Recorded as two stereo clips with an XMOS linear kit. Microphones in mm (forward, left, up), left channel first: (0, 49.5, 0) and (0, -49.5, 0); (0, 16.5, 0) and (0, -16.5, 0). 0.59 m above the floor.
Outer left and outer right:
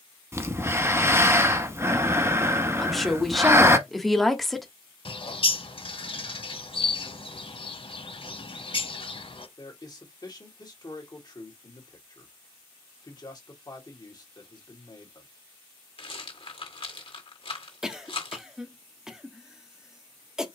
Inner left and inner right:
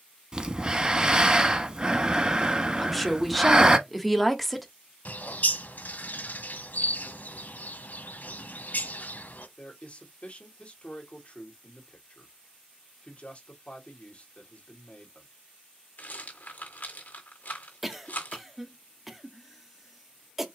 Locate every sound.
0.3 s breathing: 25° right (ahead or behind), 0.8 m
2.8 s a woman speaking: centre (ahead or behind), 1.1 m
5.0 s a bird: 65° left (ahead or behind), 0.8 m
9.6 s a man speaking: 45° left (ahead or behind), 1.7 m
16.0 s a rattle: 60° left (ahead or behind), 1.8 m
17.8 s a cough: 5° right (ahead or behind), 1.0 m